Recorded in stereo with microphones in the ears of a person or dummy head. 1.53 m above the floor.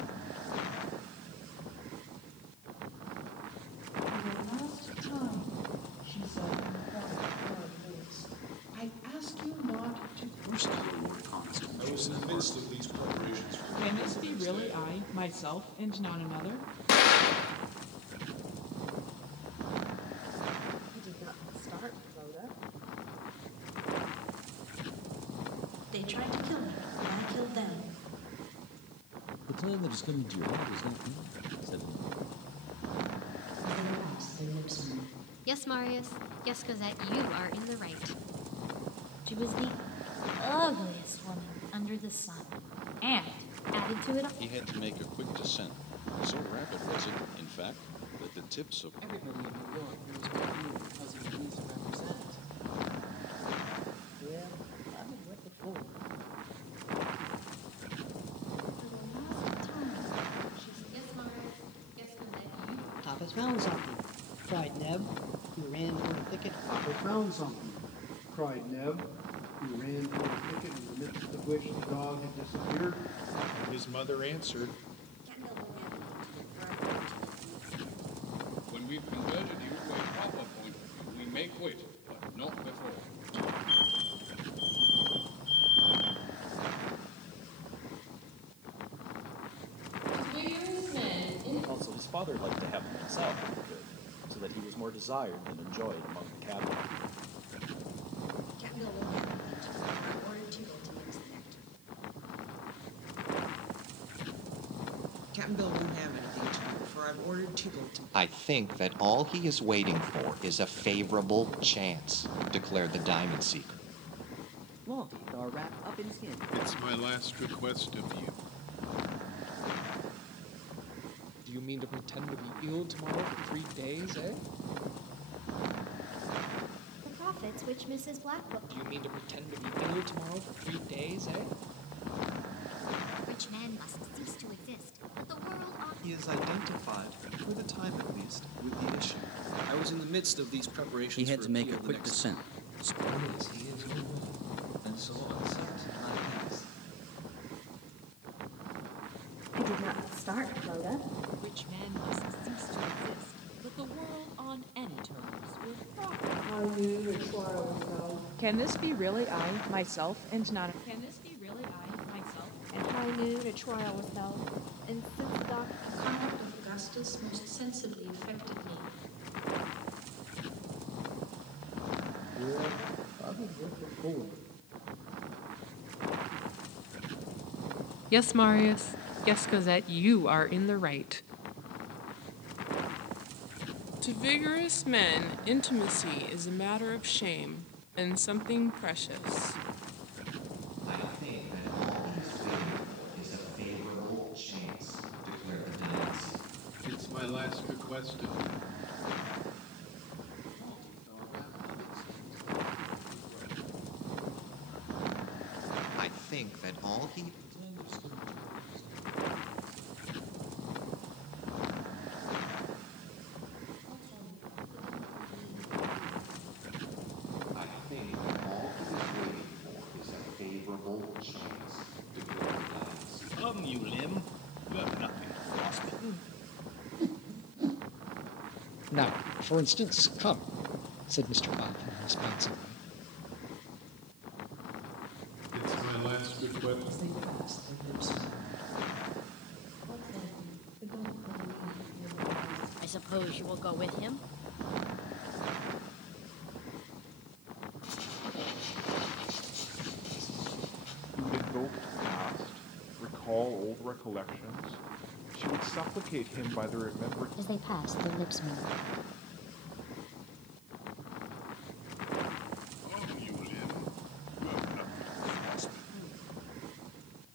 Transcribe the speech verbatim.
Myself and not another. You did not start, Rhoda. They tried to kill me, and I killed them. The plan that is coming to your head is not me, said Lily. Yes, Marius. Yes, Cosette, you are in the right. She was the ugliest woman under the sun. And added to it all. He had to make a quick descent. So rapid was it, in fact, that the tips of everybody in New York knows what you and Cousin Louisa represent. Well, I've been wet before. For the last time, she said, yes, Marius. Yes, Cosette, you. Papa frowns on me, cried Neb, who ran toward the thicket. Papa frowns on me, cried Neb, who ran toward the thicket in the midst of which the dog had disappeared. His mother answered, when we've converted you to a proper point of view, we may quit, but not before. Also, his father liked to have him himself if he could, so that he was more desired than enjoyed among the cabinet. Captain Bill won't have anything to do, for I've ordered Tuggle to... I think that all he is waiting for is a favorable chance, declared the Diamond Seeker. Small teeth are wrapped up in skin. It's my last request of you. Do you mean to pretend to be ill tomorrow for three days, eh? The profits which Missus Blackwood... Do you mean to pretend to be ill tomorrow for three days, eh? Rich men must cease to exist, but the world ought... He is identified, for the time at least, with the issue. I was in the midst of these preparations. He had to make a quick descent. Strong is he into the woman, and so uncertain my peace. I did not start, Rhoda. Rich men must cease to exist, but the world on any terms will profit. I knew the trial was now. Can this be really I, myself, and not... Can this be really I, myself? And I knew the trial was now. And since the conduct of Augustus most sensibly affected me. Yeah, I've been with before. Yes, Marius. Yes, Cosette, you are in the right. To vigorous men, intimacy is a matter of shame and something precious. I think that all he's waiting for is a favorable chance, declared the Diamond. It's my last request of you. I think that all he... Come, you limb. You have nothing frostbitten. Now, for instance, come, said Mister Botham responsibly. It's my last request. As they passed, their lips I suppose you will go with him? You would invoke the past, recall old recollections. She would supplicate him by the remembrance. As they passed, their lips moved.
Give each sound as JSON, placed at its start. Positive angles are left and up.
{"t": 4.1, "sound": "a woman speaking", "side_deg": 25, "distance_m": 10.0}
{"t": 10.5, "sound": "a man speaking", "side_deg": 80, "distance_m": 3.5}
{"t": 11.8, "sound": "a man speaking", "side_deg": -70, "distance_m": 7.5}
{"t": 13.8, "sound": "a woman speaking", "side_deg": 35, "distance_m": 1.6}
{"t": 16.9, "sound": "an explosion", "side_deg": 50, "distance_m": 1.4}
{"t": 20.9, "sound": "a woman speaking", "side_deg": -20, "distance_m": 3.0}
{"t": 25.9, "sound": "a woman speaking", "side_deg": -85, "distance_m": 6.0}
{"t": 29.5, "sound": "a man speaking", "side_deg": 75, "distance_m": 0.7}
{"t": 33.6, "sound": "a woman speaking", "side_deg": -50, "distance_m": 9.5}
{"t": 35.5, "sound": "a woman speaking", "side_deg": 75, "distance_m": 1.3}
{"t": 39.3, "sound": "a woman speaking", "side_deg": 10, "distance_m": 2.0}
{"t": 44.4, "sound": "a man speaking", "side_deg": 40, "distance_m": 0.7}
{"t": 49.0, "sound": "a woman speaking", "side_deg": -25, "distance_m": 3.0}
{"t": 54.2, "sound": "a man speaking", "side_deg": -10, "distance_m": 1.8}
{"t": 58.8, "sound": "a woman speaking", "side_deg": 70, "distance_m": 8.5}
{"t": 60.9, "sound": "a woman speaking", "side_deg": -65, "distance_m": 9.5}
{"t": 63.0, "sound": "a man speaking", "side_deg": 30, "distance_m": 1.6}
{"t": 66.7, "sound": "a man speaking", "side_deg": 20, "distance_m": 2.5}
{"t": 73.5, "sound": "a man speaking", "side_deg": 40, "distance_m": 1.7}
{"t": 75.2, "sound": "a woman speaking", "side_deg": -85, "distance_m": 4.5}
{"t": 78.7, "sound": "a man speaking", "side_deg": 50, "distance_m": 3.0}
{"t": 83.3, "sound": "a fire alarm", "side_deg": -30, "distance_m": 4.0}
{"t": 90.1, "sound": "a woman speaking", "side_deg": -25, "distance_m": 9.5}
{"t": 91.7, "sound": "a man speaking", "side_deg": -10, "distance_m": 1.6}
{"t": 98.6, "sound": "a woman speaking", "side_deg": 65, "distance_m": 7.0}
{"t": 105.3, "sound": "a woman speaking", "side_deg": -60, "distance_m": 2.0}
{"t": 108.1, "sound": "a man speaking", "side_deg": -30, "distance_m": 0.9}
{"t": 114.9, "sound": "a man speaking", "side_deg": -10, "distance_m": 0.7}
{"t": 116.5, "sound": "a man speaking", "side_deg": 55, "distance_m": 0.9}
{"t": 121.5, "sound": "a man speaking", "side_deg": -20, "distance_m": 0.6}
{"t": 127.0, "sound": "a woman speaking", "side_deg": -40, "distance_m": 1.9}
{"t": 128.7, "sound": "a man speaking", "side_deg": -35, "distance_m": 1.7}
{"t": 133.3, "sound": "a woman speaking", "side_deg": 70, "distance_m": 1.6}
{"t": 136.0, "sound": "a man speaking", "side_deg": -80, "distance_m": 1.7}
{"t": 139.7, "sound": "a man speaking", "side_deg": -70, "distance_m": 1.2}
{"t": 141.2, "sound": "a man speaking", "side_deg": -55, "distance_m": 0.6}
{"t": 143.0, "sound": "a man speaking", "side_deg": 65, "distance_m": 7.0}
{"t": 149.6, "sound": "a woman speaking", "side_deg": -10, "distance_m": 3.5}
{"t": 151.4, "sound": "a woman speaking", "side_deg": -30, "distance_m": 0.8}
{"t": 156.2, "sound": "a woman speaking", "side_deg": 15, "distance_m": 5.5}
{"t": 158.4, "sound": "a woman speaking", "side_deg": -15, "distance_m": 0.5}
{"t": 160.8, "sound": "a woman speaking", "side_deg": 35, "distance_m": 1.9}
{"t": 162.7, "sound": "a woman speaking", "side_deg": 30, "distance_m": 0.7}
{"t": 165.8, "sound": "a woman speaking", "side_deg": -75, "distance_m": 6.5}
{"t": 172.3, "sound": "a man speaking", "side_deg": -20, "distance_m": 1.8}
{"t": 178.1, "sound": "a woman speaking", "side_deg": 50, "distance_m": 0.6}
{"t": 184.0, "sound": "a woman speaking", "side_deg": 55, "distance_m": 0.7}
{"t": 190.9, "sound": "a man speaking", "side_deg": -60, "distance_m": 9.5}
{"t": 196.8, "sound": "a man speaking", "side_deg": 0, "distance_m": 3.5}
{"t": 200.6, "sound": "a man speaking", "side_deg": 55, "distance_m": 3.5}
{"t": 206.0, "sound": "a man speaking", "side_deg": 65, "distance_m": 1.1}
{"t": 207.4, "sound": "a man speaking", "side_deg": -85, "distance_m": 6.5}
{"t": 213.9, "sound": "a woman speaking", "side_deg": -30, "distance_m": 9.5}
{"t": 217.5, "sound": "a man speaking", "side_deg": -25, "distance_m": 4.5}
{"t": 223.4, "sound": "a man speaking", "side_deg": 40, "distance_m": 2.0}
{"t": 227.0, "sound": "a whoosh", "side_deg": -20, "distance_m": 0.5}
{"t": 228.9, "sound": "a man speaking", "side_deg": 40, "distance_m": 0.7}
{"t": 235.5, "sound": "a man speaking", "side_deg": -80, "distance_m": 5.0}
{"t": 236.9, "sound": "a woman speaking", "side_deg": -85, "distance_m": 7.0}
{"t": 239.9, "sound": "a woman speaking", "side_deg": -15, "distance_m": 6.0}
{"t": 242.8, "sound": "a woman speaking", "side_deg": 55, "distance_m": 0.6}
{"t": 247.8, "sound": "a squeak", "side_deg": 35, "distance_m": 7.5}
{"t": 251.2, "sound": "a man speaking", "side_deg": 5, "distance_m": 0.9}
{"t": 257.4, "sound": "a woman speaking", "side_deg": 20, "distance_m": 1.3}
{"t": 262.9, "sound": "a man speaking", "side_deg": 65, "distance_m": 3.0}